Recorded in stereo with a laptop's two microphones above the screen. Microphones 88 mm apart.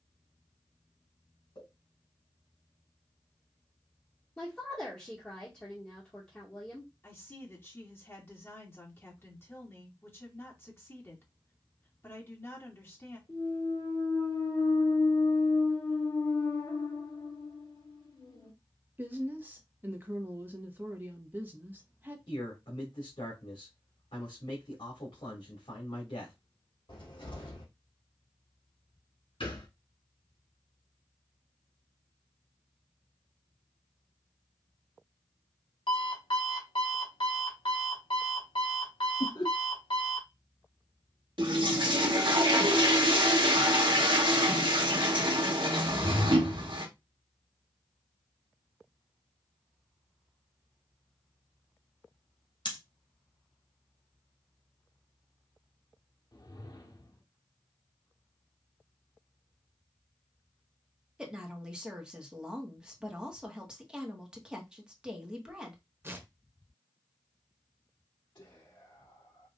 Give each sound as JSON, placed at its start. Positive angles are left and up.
{"t": 1.6, "sound": "a pop", "side_deg": 70, "distance_m": 3.5}
{"t": 4.4, "sound": "a woman speaking", "side_deg": 15, "distance_m": 1.9}
{"t": 7.0, "sound": "a woman speaking", "side_deg": 30, "distance_m": 2.5}
{"t": 13.3, "sound": "a clunk", "side_deg": 55, "distance_m": 2.5}
{"t": 19.0, "sound": "a woman speaking", "side_deg": -20, "distance_m": 1.4}
{"t": 22.3, "sound": "a man speaking", "side_deg": 75, "distance_m": 2.5}
{"t": 26.9, "sound": "a cupboard door", "side_deg": 65, "distance_m": 3.0}
{"t": 29.4, "sound": "a thud", "side_deg": 75, "distance_m": 3.0}
{"t": 35.9, "sound": "an alarm clock", "side_deg": 80, "distance_m": 1.3}
{"t": 39.2, "sound": "laughter", "side_deg": 80, "distance_m": 2.0}
{"t": 41.4, "sound": "a toilet flushing", "side_deg": -65, "distance_m": 1.0}
{"t": 45.9, "sound": "a whoosh", "side_deg": 60, "distance_m": 3.5}
{"t": 52.6, "sound": "scissors", "side_deg": 60, "distance_m": 1.8}
{"t": 56.3, "sound": "a whoosh", "side_deg": 50, "distance_m": 0.8}
{"t": 61.2, "sound": "a woman speaking", "side_deg": -10, "distance_m": 1.5}
{"t": 66.0, "sound": "tearing paper", "side_deg": -25, "distance_m": 0.7}
{"t": 68.3, "sound": "whispering", "side_deg": 50, "distance_m": 3.0}